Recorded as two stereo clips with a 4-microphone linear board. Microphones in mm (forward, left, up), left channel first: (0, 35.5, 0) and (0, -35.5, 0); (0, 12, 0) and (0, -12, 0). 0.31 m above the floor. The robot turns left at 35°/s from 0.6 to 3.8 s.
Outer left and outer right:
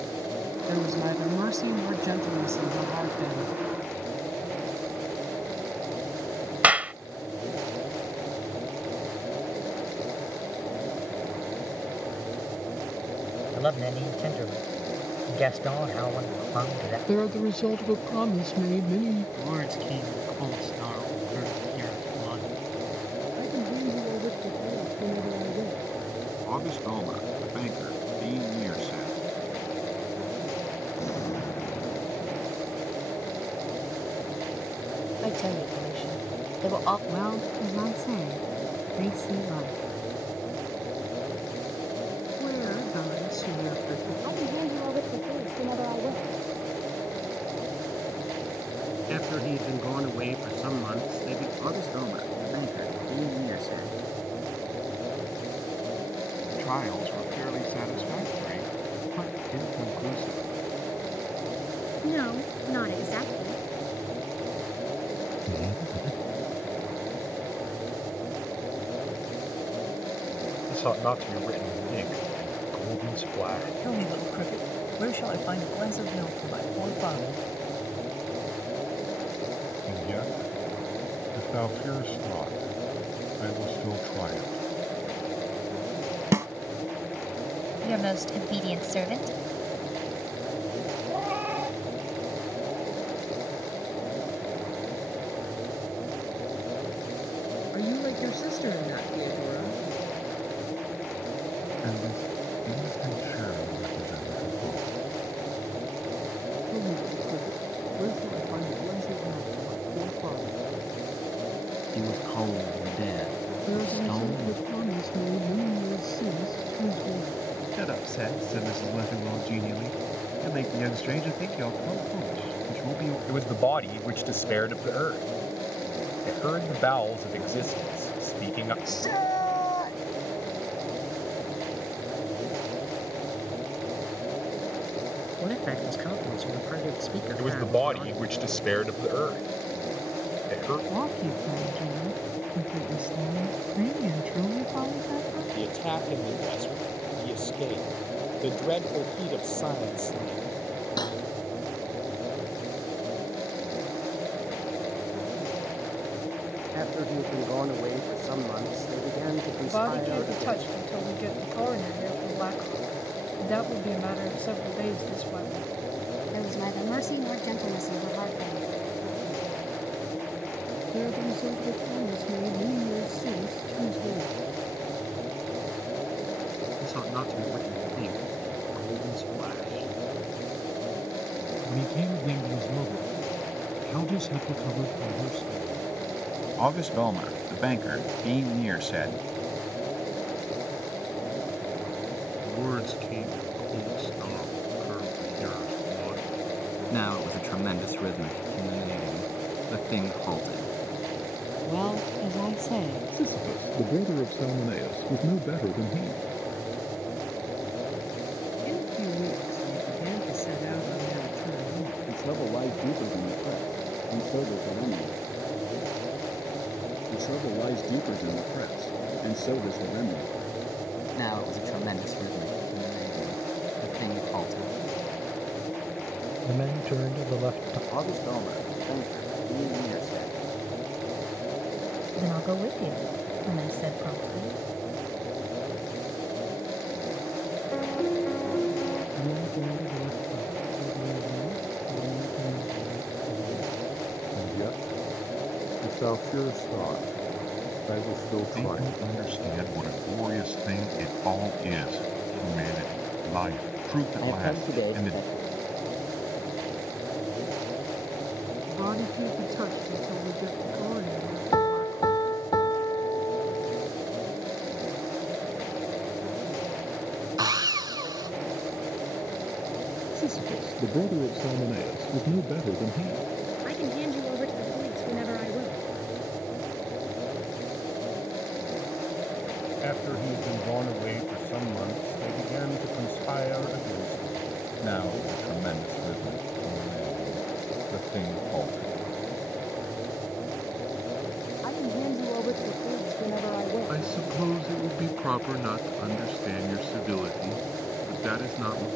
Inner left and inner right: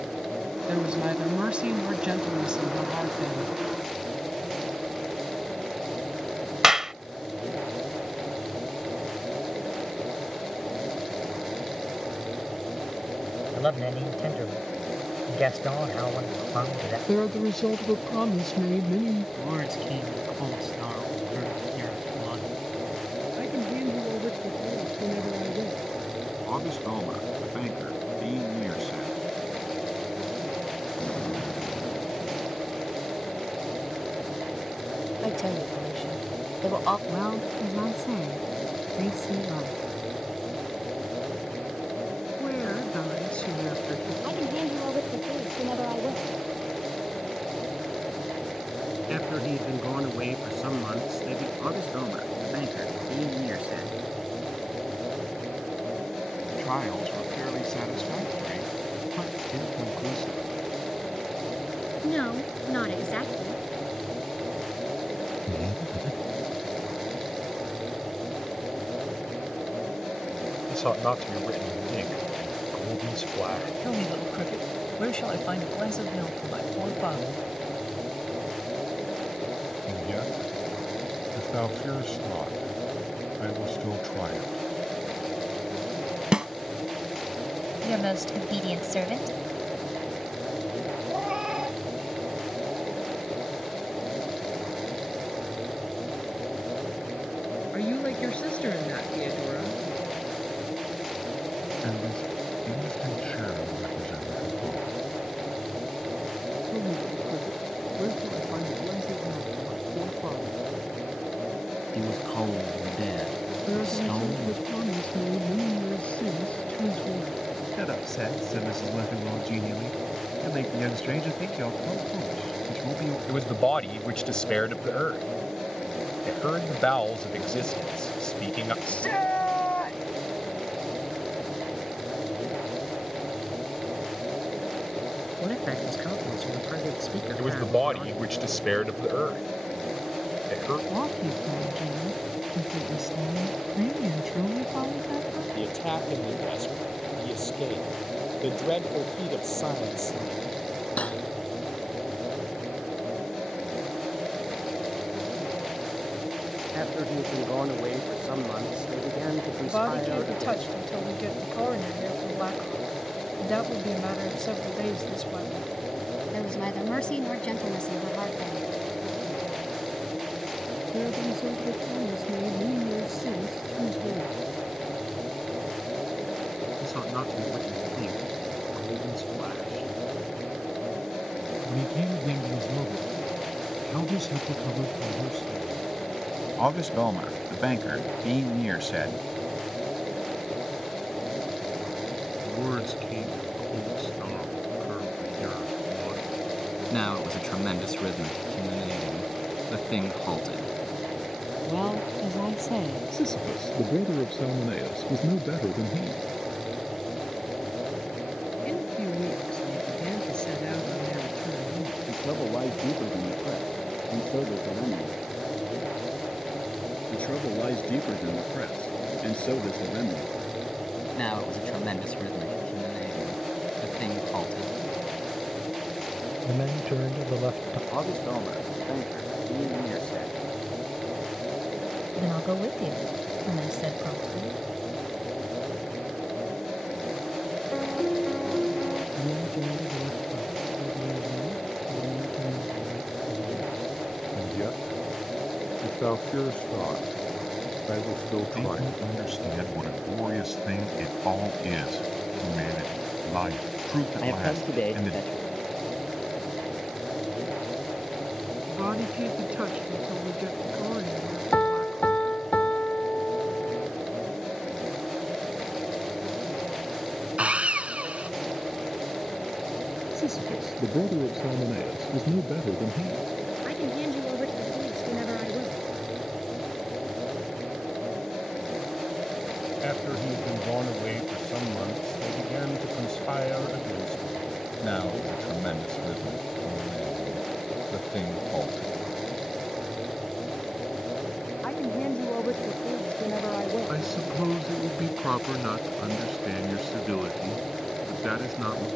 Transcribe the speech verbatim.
There was neither mercy nor gentleness in her heart then. I loved Nanny tenderly. Gaston, Alwyn clung to that. They are the result of a promise made many. Words came in a cold snarl from Colonel Pierre's blood. I can hand you over to the police whenever I wish. August Ulmer, the banker, being near, said, I tell you, Felicia, they will all... Well, as I say, they see life. Where died soon after he... I can hand you over to the police whenever I wish. After he had been gone away for some months, they be... August Ulmer, the banker, being near, said, The trials were fairly satisfactory, but inconclusive. No, not exactly. This ought not to be written in ink with a golden splash. Tell me, little cricket, where shall I find a glass of milk for my poor father? And yet, if thou fearest not, I will still try it. Your most obedient servant. Are you like your sister in that, Theodora? And this indistinct shadow represented her father. Tell me, little cricket, where shall I find a glass of milk for my poor father? He was cold and dead. They are the result of a promise made many years since to his wife. Enough said, said Missus Leffingwell genially. You'll make the young stranger think you're plumb foolish, which won't be... It was the body which despaired of the earth. It heard the bowels of existence speaking up. Zed! What effect does confidence on the part of the speaker have? It was the body which despaired of the earth. It hurt. Lucky, cried Joel, completely stunned. Really and truly, Polly Pepper? The attack in the desert, the escape, the dreadful heat of sun and sand. After he had been gone away for some months, they began to conspire against... The body can't be against... touched until we get the coroner here from Black Hawk. That will be a matter of several days this weather. There was neither mercy nor gentleness in her heart then. They are the result of a promise made many years since to his wife. This ought not to be written in ink with a golden splash. When he came again to his mother, the Countess had recovered from her swoon. August Ulmer, the banker, being near, said, The words came in a cold snarl that curdled the hearer's blood. Now it was a tremendous rhythmic cannonading. The thing halted. Well, as I say, Sisyphus, the brother of Salmoneus, was no better than he. In a few weeks they began to set out on their return home. The trouble lies deeper than the press, and so does the remedy. The trouble lies deeper than the press, and so does the remedy. Now it was a tremendous rhythmic cannonading. The thing halted. The men turned to the left. August Ulmer, the banker, being near, said, Then I'll go with you, the men said promptly. The men turned to the left top, where the way runs. The women turned to the right, where the way is. And yet, if thou fearest not, I will still try it. They don't understand what a glorious thing it all is. Humanity, life, truth at last. I have come today to fetch her. The body can't be touched until we get the coroner here from Black Hawk. Sisyphus, the brother of Salmoneus, was no better than he. I can hand you over to the police whenever I will. After he had been gone away for some months, they began to conspire against him. Now it was a tremendous rhythmic cannonading. The thing halted. I can hand you over to the police whenever I will. I suppose it would be proper not to understand your civility, but that is not my...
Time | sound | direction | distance
0.7 | a woman speaking | 60° right | ?
6.6 | a clap | 20° right (ahead or behind) | ?
13.6 | a man speaking | 5° left (ahead or behind) | ?
17.1 | a woman speaking | 10° left (ahead or behind) | ?
19.4 | a man speaking | 10° right (ahead or behind) | ?
23.4 | a woman speaking | 75° right (ahead or behind) | ?
26.5 | a man speaking | 5° right (ahead or behind) | ?
31.0 | an explosion | 45° left (ahead or behind) | ?
35.2 | a woman speaking | 5° left (ahead or behind) | ?
37.1 | a woman speaking | centre (ahead or behind) | ?
42.4 | a woman speaking | 60° left (ahead or behind) | ?
44.2 | a woman speaking | 50° right (ahead or behind) | ?
49.1 | a man speaking | 15° right (ahead or behind) | ?
51.6 | a man speaking | 70° right (ahead or behind) | ?
56.5 | a man speaking | 20° left (ahead or behind) | ?
62.0 | a woman speaking | 35° left (ahead or behind) | ?
65.5 | breathing | 30° left (ahead or behind) | ?
70.7 | a man speaking | 20° left (ahead or behind) | ?
73.8 | a man speaking | 35° left (ahead or behind) | ?
79.9 | a man speaking | 20° left (ahead or behind) | ?
86.3 | a snare drum | 45° right (ahead or behind) | ?
87.8 | a woman speaking | centre (ahead or behind) | ?
91.1 | a cat meowing | 25° right (ahead or behind) | ?
97.7 | a woman speaking | 60° left (ahead or behind) | ?
101.8 | a man speaking | 45° left (ahead or behind) | ?
106.7 | a man speaking | 50° right (ahead or behind) | ?
112.0 | a man speaking | 25° left (ahead or behind) | ?
113.7 | a woman speaking | 65° left (ahead or behind) | ?
117.8 | a man speaking | 15° left (ahead or behind) | ?
123.3 | a man speaking | 35° left (ahead or behind) | ?
128.8 | a shout | 70° left (ahead or behind) | ?
135.4 | a man speaking | 5° left (ahead or behind) | ?
137.4 | a man speaking | 5° left (ahead or behind) | ?
140.9 | a woman speaking | 20° right (ahead or behind) | ?
145.6 | a man speaking | 10° left (ahead or behind) | ?
151.0 | cutlery clinking | 85° left | ?
156.7 | a man speaking | 45° right (ahead or behind) | ?
159.6 | a woman speaking | 20° left (ahead or behind) | ?
166.3 | a woman speaking | 45° left (ahead or behind) | ?
170.9 | a woman speaking | 10° right (ahead or behind) | ?
176.8 | a man speaking | centre (ahead or behind) | ?
181.7 | a man speaking | 5° left (ahead or behind) | ?
186.6 | a man speaking | 5° right (ahead or behind) | ?
192.4 | a man speaking | 5° left (ahead or behind) | ?
196.9 | a man speaking | 30° left (ahead or behind) | ?
201.7 | a woman speaking | 5° left (ahead or behind) | ?
203.1 | a man speaking | 25° left (ahead or behind) | ?
208.7 | a woman speaking | 40° left (ahead or behind) | ?
212.1 | a man speaking | 75° left (ahead or behind) | ?
217.1 | a man speaking | 70° left (ahead or behind) | ?
221.2 | a man speaking | 50° left (ahead or behind) | ?
226.4 | a man speaking | 20° right (ahead or behind) | ?
227.9 | a man speaking | 50° left (ahead or behind) | ?
232.2 | a woman speaking | 35° right (ahead or behind) | ?
237.7 | a piano | 15° left (ahead or behind) | ?
239.2 | a man speaking | 50° left (ahead or behind) | ?
244.3 | a man speaking | 60° left (ahead or behind) | ?
248.6 | a man speaking | 15° right (ahead or behind) | ?
254.2 | a man speaking | 80° left | ?
258.7 | a woman speaking | 65° right (ahead or behind) | ?
261.5 | a piano | 70° left (ahead or behind) | ?
267.4 | sawing | 75° right (ahead or behind) | ?
270.1 | a man speaking | 10° right (ahead or behind) | ?
273.6 | a woman speaking | 5° right (ahead or behind) | ?
279.8 | a man speaking | 30° left (ahead or behind) | ?
284.8 | a man speaking | 35° left (ahead or behind) | ?
291.6 | a woman speaking | 55° left (ahead or behind) | ?
293.9 | a man speaking | 15° right (ahead or behind) | ?